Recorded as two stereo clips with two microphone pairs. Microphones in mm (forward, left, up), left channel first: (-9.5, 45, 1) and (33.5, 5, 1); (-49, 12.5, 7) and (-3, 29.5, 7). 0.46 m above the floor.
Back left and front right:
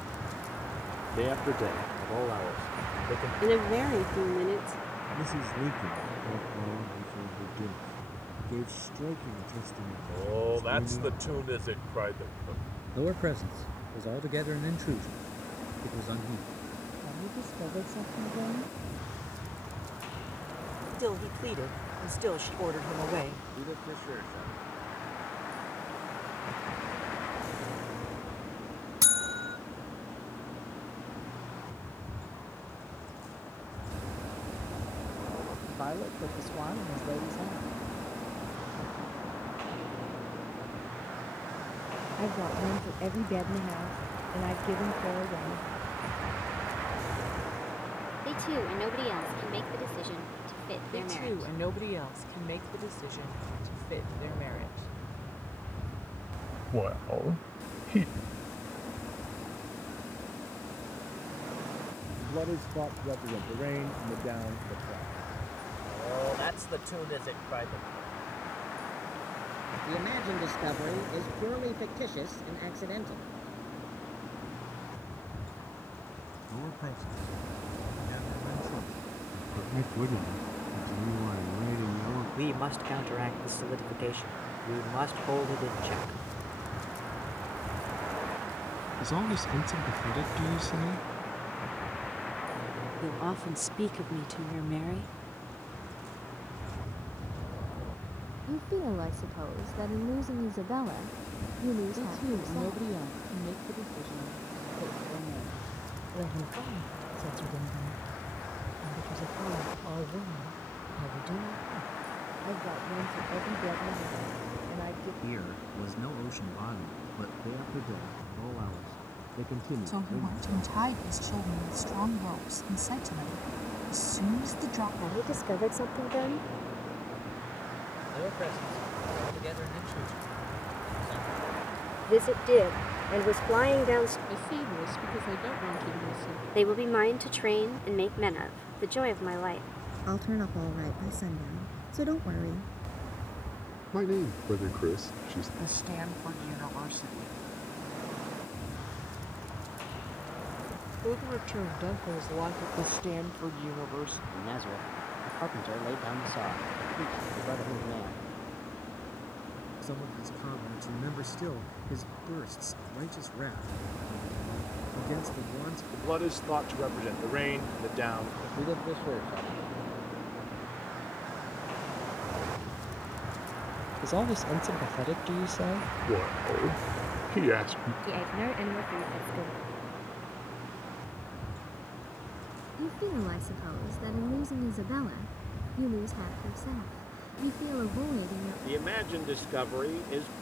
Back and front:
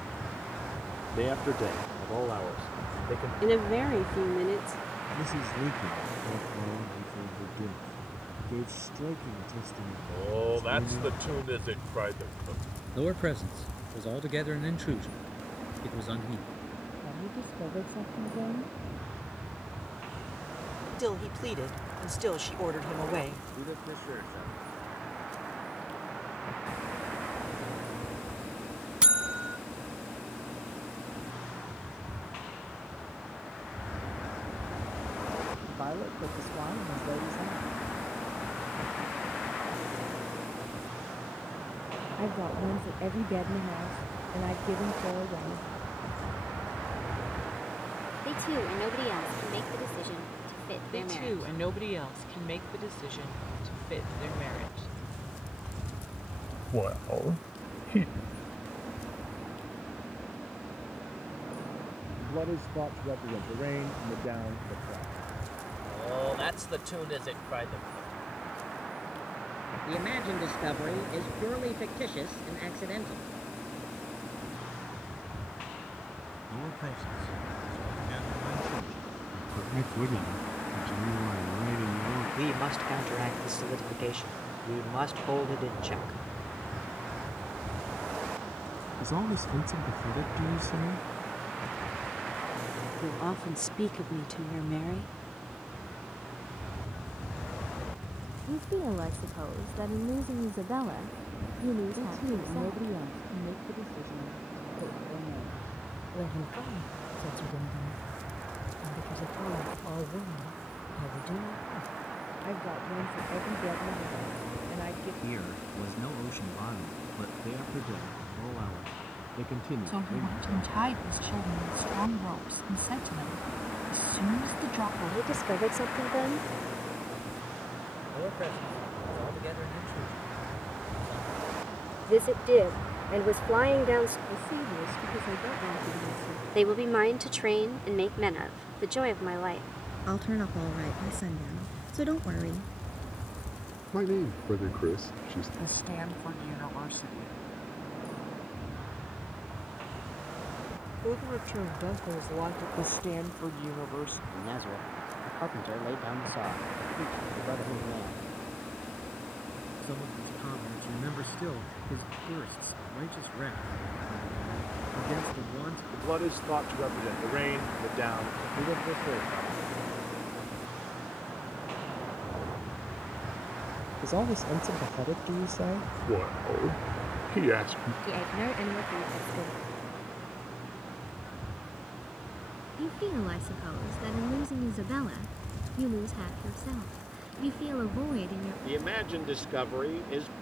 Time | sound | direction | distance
1.2 | a man speaking | 135° right | ?
3.4 | a woman speaking | 95° right | ?
5.2 | a man speaking | 5° left | ?
10.1 | a man speaking | 20° right | ?
12.9 | a man speaking | 65° right | ?
17.0 | a woman speaking | 40° right | ?
21.0 | a man speaking | 65° right | ?
23.6 | a man speaking | straight ahead | ?
29.0 | a buzzer | 50° right | ?
35.7 | a man speaking | 40° left | ?
42.2 | a woman speaking | 65° left | ?
48.2 | a woman speaking | 170° right | ?
50.9 | a woman speaking | 140° left | ?
56.7 | a man speaking | 115° right | ?
62.2 | a man speaking | straight ahead | ?
65.9 | a man speaking | 105° left | ?
69.9 | a man speaking | 45° right | ?
76.5 | a man speaking | 115° left | ?
79.3 | a man speaking | 65° right | ?
82.4 | a man speaking | 35° right | ?
89.0 | a man speaking | 45° left | ?
93.0 | a woman speaking | 135° right | ?
98.5 | a woman speaking | 20° right | ?
102.0 | a woman speaking | 35° left | ?
106.1 | a woman speaking | 110° right | ?
112.4 | a woman speaking | 30° right | ?
115.2 | a man speaking | 175° left | ?
117.4 | a man speaking | 50° right | ?
119.9 | a woman speaking | 35° right | ?
125.0 | a woman speaking | 130° left | ?
128.1 | a man speaking | 50° left | ?
132.1 | a woman speaking | 70° left | ?
134.3 | a woman speaking | 45° left | ?
136.6 | a woman speaking | 90° left | ?
140.1 | a woman speaking | 60° right | ?
143.9 | a man speaking | 120° right | ?
145.6 | a woman speaking | 105° right | ?
151.0 | a woman speaking | 25° left | ?
152.8 | a woman speaking | 110° right | ?
154.3 | a man speaking | 70° left | ?
159.8 | a man speaking | 150° left | ?
165.9 | a man speaking | 35° left | ?
168.6 | a man speaking | 20° left | ?
174.0 | a man speaking | 50° left | ?
176.1 | a man speaking | 5° left | ?
178.0 | a woman speaking | 105° right | ?
182.8 | a woman speaking | 50° right | ?
188.6 | a man speaking | 25° right | ?